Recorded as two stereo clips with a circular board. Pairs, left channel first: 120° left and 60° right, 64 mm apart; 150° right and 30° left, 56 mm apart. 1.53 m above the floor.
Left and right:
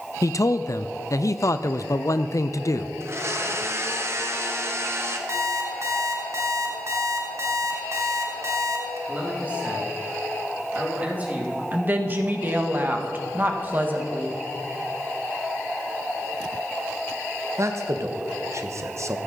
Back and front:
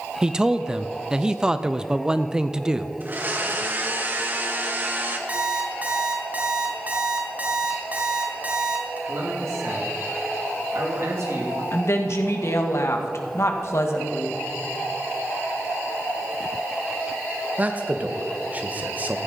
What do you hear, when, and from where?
0.2 s a man speaking: 105° left, 0.5 m
3.0 s a blender: 20° right, 1.3 m
5.3 s an alarm clock: 25° right, 2.5 m
9.1 s a man speaking: 5° left, 2.5 m
11.7 s a woman speaking: 120° right, 1.6 m
17.6 s a man speaking: 25° right, 1.0 m